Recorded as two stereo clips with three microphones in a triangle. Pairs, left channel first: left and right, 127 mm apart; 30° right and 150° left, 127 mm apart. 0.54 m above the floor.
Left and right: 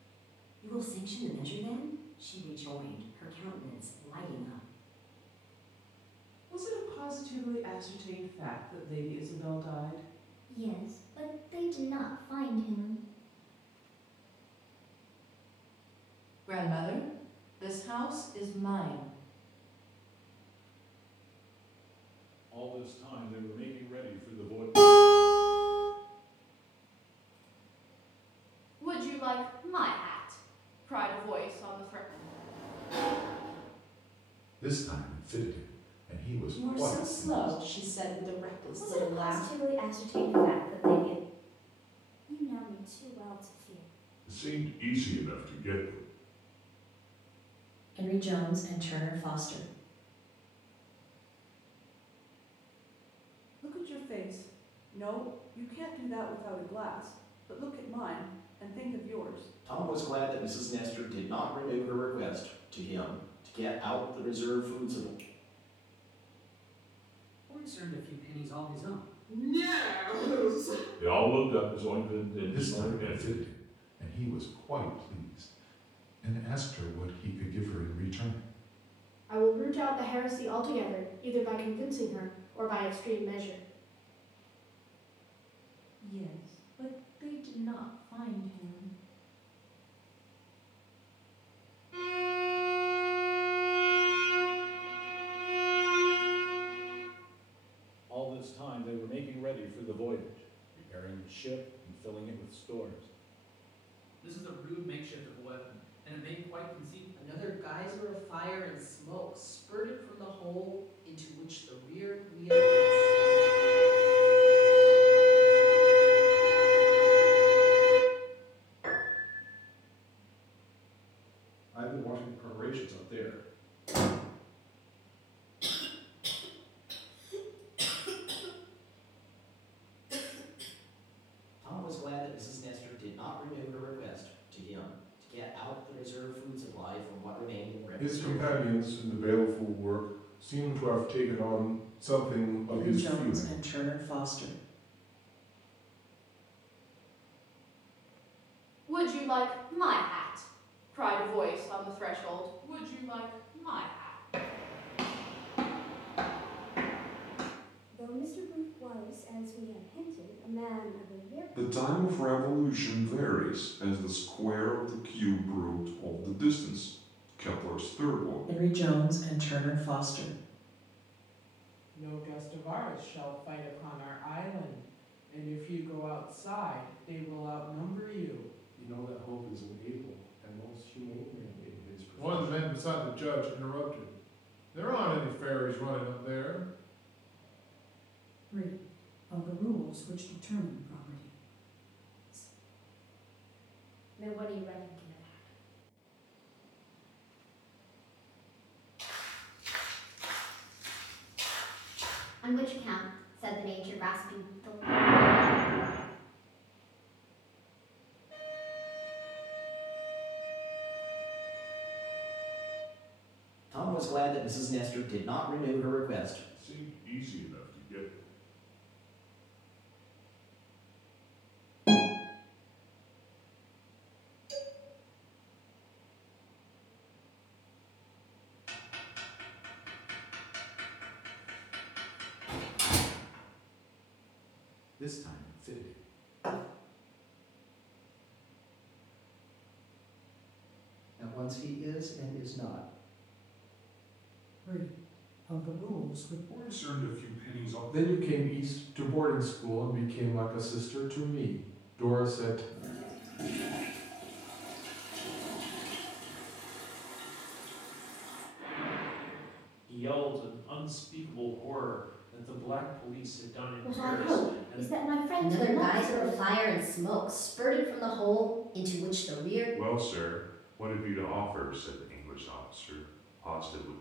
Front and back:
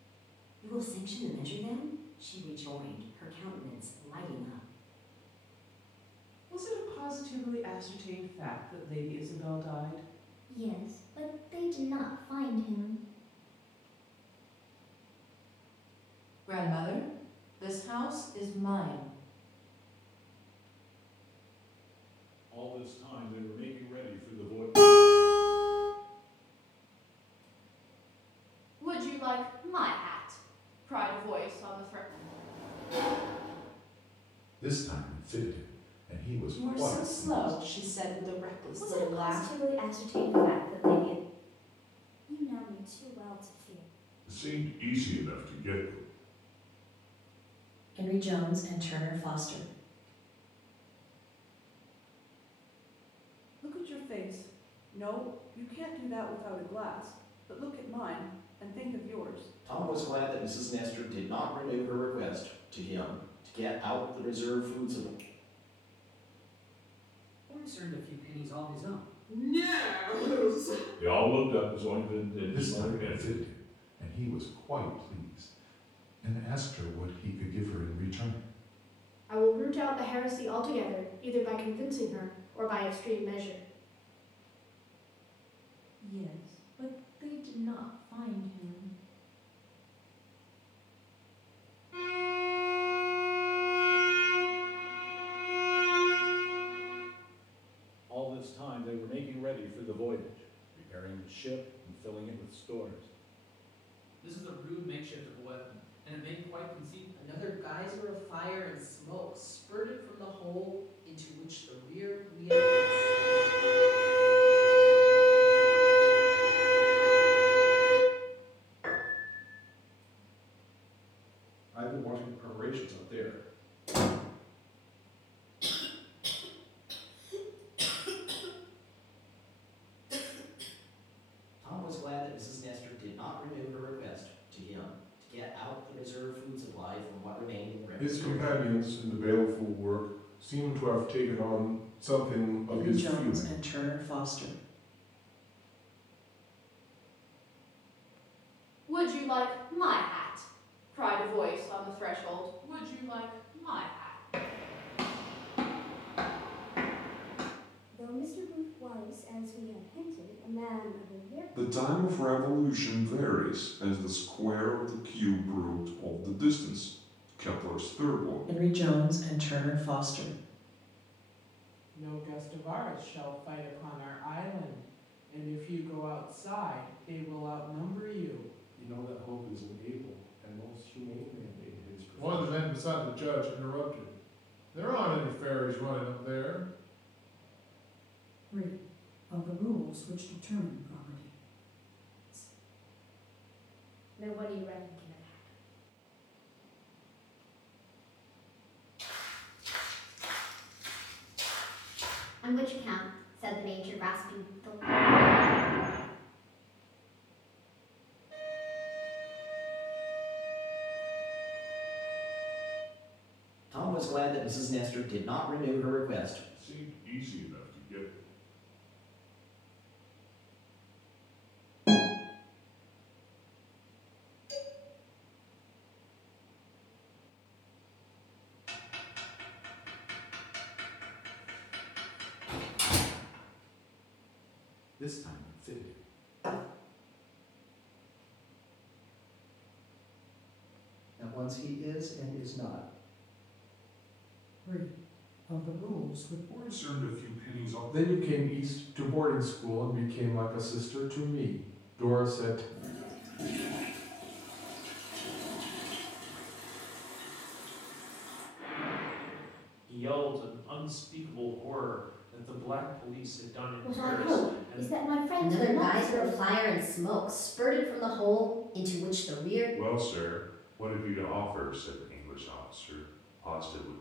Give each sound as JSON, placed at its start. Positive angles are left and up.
{"t": 0.6, "sound": "a woman speaking", "azimuth_deg": 100, "distance_m": 1.1}
{"t": 6.5, "sound": "a woman speaking", "azimuth_deg": -110, "distance_m": 1.1}
{"t": 10.5, "sound": "a woman speaking", "azimuth_deg": 115, "distance_m": 1.3}
{"t": 16.5, "sound": "a woman speaking", "azimuth_deg": -15, "distance_m": 0.8}
{"t": 22.5, "sound": "a man speaking", "azimuth_deg": -20, "distance_m": 0.6}
{"t": 24.8, "sound": "a guitar", "azimuth_deg": 95, "distance_m": 1.3}
{"t": 28.8, "sound": "a woman speaking", "azimuth_deg": 140, "distance_m": 0.6}
{"t": 32.1, "sound": "a sliding door", "azimuth_deg": 170, "distance_m": 0.8}
{"t": 34.6, "sound": "a man speaking", "azimuth_deg": -15, "distance_m": 1.0}
{"t": 36.5, "sound": "a woman speaking", "azimuth_deg": 100, "distance_m": 1.1}
{"t": 38.8, "sound": "a woman speaking", "azimuth_deg": 155, "distance_m": 1.7}
{"t": 40.1, "sound": "knocking", "azimuth_deg": 15, "distance_m": 0.8}
{"t": 42.3, "sound": "a woman speaking", "azimuth_deg": -95, "distance_m": 1.2}
{"t": 44.3, "sound": "a man speaking", "azimuth_deg": 145, "distance_m": 1.7}
{"t": 48.0, "sound": "a woman speaking", "azimuth_deg": 165, "distance_m": 1.4}
{"t": 53.6, "sound": "a woman speaking", "azimuth_deg": 35, "distance_m": 0.7}
{"t": 59.6, "sound": "a man speaking", "azimuth_deg": 105, "distance_m": 1.7}
{"t": 65.2, "sound": "a finger snap", "azimuth_deg": -80, "distance_m": 0.7}
{"t": 67.5, "sound": "a man speaking", "azimuth_deg": -175, "distance_m": 1.0}
{"t": 69.3, "sound": "laughter", "azimuth_deg": -90, "distance_m": 0.7}
{"t": 71.0, "sound": "a man speaking", "azimuth_deg": 30, "distance_m": 1.4}
{"t": 72.5, "sound": "a man speaking", "azimuth_deg": 180, "distance_m": 1.4}
{"t": 79.3, "sound": "a woman speaking", "azimuth_deg": -115, "distance_m": 0.8}
{"t": 86.0, "sound": "a woman speaking", "azimuth_deg": 160, "distance_m": 0.6}
{"t": 91.9, "sound": "a violin", "azimuth_deg": 105, "distance_m": 1.8}
{"t": 98.1, "sound": "a man speaking", "azimuth_deg": 140, "distance_m": 1.6}
{"t": 104.2, "sound": "a man speaking", "azimuth_deg": 155, "distance_m": 1.8}
{"t": 107.2, "sound": "a woman speaking", "azimuth_deg": -15, "distance_m": 1.1}
{"t": 112.5, "sound": "a violin", "azimuth_deg": 165, "distance_m": 1.7}
{"t": 118.8, "sound": "a piano", "azimuth_deg": -105, "distance_m": 0.7}
{"t": 121.7, "sound": "a man speaking", "azimuth_deg": 140, "distance_m": 1.8}
{"t": 123.9, "sound": "a door slam", "azimuth_deg": 150, "distance_m": 1.8}
{"t": 125.6, "sound": "a cough", "azimuth_deg": -155, "distance_m": 1.1}
{"t": 131.6, "sound": "a man speaking", "azimuth_deg": 115, "distance_m": 1.8}
{"t": 138.0, "sound": "a man speaking", "azimuth_deg": -130, "distance_m": 1.3}
{"t": 142.7, "sound": "a woman speaking", "azimuth_deg": 45, "distance_m": 0.7}
{"t": 148.9, "sound": "a woman speaking", "azimuth_deg": -5, "distance_m": 1.0}
{"t": 152.6, "sound": "a woman speaking", "azimuth_deg": 130, "distance_m": 0.9}
{"t": 154.3, "sound": "footsteps", "azimuth_deg": -110, "distance_m": 0.7}
{"t": 157.9, "sound": "a woman speaking", "azimuth_deg": 165, "distance_m": 1.8}
{"t": 161.5, "sound": "a man speaking", "azimuth_deg": 160, "distance_m": 0.8}
{"t": 168.5, "sound": "a woman speaking", "azimuth_deg": 80, "distance_m": 0.8}
{"t": 171.9, "sound": "a woman speaking", "azimuth_deg": 120, "distance_m": 1.7}
{"t": 178.8, "sound": "a man speaking", "azimuth_deg": 100, "distance_m": 0.9}
{"t": 182.2, "sound": "a man speaking", "azimuth_deg": 150, "distance_m": 0.8}
{"t": 188.5, "sound": "a man speaking", "azimuth_deg": -160, "distance_m": 1.0}
{"t": 194.2, "sound": "a woman speaking", "azimuth_deg": 180, "distance_m": 0.6}
{"t": 199.0, "sound": "footsteps", "azimuth_deg": -5, "distance_m": 0.9}
{"t": 202.4, "sound": "a woman speaking", "azimuth_deg": 135, "distance_m": 1.7}
{"t": 204.8, "sound": "a whoosh", "azimuth_deg": -125, "distance_m": 0.8}
{"t": 208.3, "sound": "a violin", "azimuth_deg": 145, "distance_m": 1.0}
{"t": 213.7, "sound": "a man speaking", "azimuth_deg": -145, "distance_m": 0.9}
{"t": 216.5, "sound": "a man speaking", "azimuth_deg": 85, "distance_m": 0.6}
{"t": 221.9, "sound": "a guitar", "azimuth_deg": 135, "distance_m": 0.9}
{"t": 224.5, "sound": "a man speaking", "azimuth_deg": -95, "distance_m": 0.9}
{"t": 228.7, "sound": "ticking", "azimuth_deg": 30, "distance_m": 1.0}
{"t": 232.5, "sound": "a door slam", "azimuth_deg": 115, "distance_m": 1.5}
{"t": 235.0, "sound": "a man speaking", "azimuth_deg": -65, "distance_m": 0.6}
{"t": 236.4, "sound": "a thud", "azimuth_deg": 170, "distance_m": 0.7}
{"t": 241.2, "sound": "a man speaking", "azimuth_deg": -165, "distance_m": 1.0}
{"t": 244.7, "sound": "a man speaking", "azimuth_deg": -5, "distance_m": 1.0}
{"t": 246.5, "sound": "a man speaking", "azimuth_deg": 135, "distance_m": 0.7}
{"t": 247.9, "sound": "a man speaking", "azimuth_deg": 175, "distance_m": 0.8}
{"t": 252.7, "sound": "a toilet flushing", "azimuth_deg": 5, "distance_m": 0.8}
{"t": 258.6, "sound": "a whoosh", "azimuth_deg": -105, "distance_m": 0.6}
{"t": 259.9, "sound": "a man speaking", "azimuth_deg": 110, "distance_m": 1.6}
{"t": 263.8, "sound": "a woman speaking", "azimuth_deg": 10, "distance_m": 0.8}
{"t": 265.4, "sound": "a woman speaking", "azimuth_deg": -70, "distance_m": 0.9}
{"t": 269.8, "sound": "a man speaking", "azimuth_deg": -20, "distance_m": 0.7}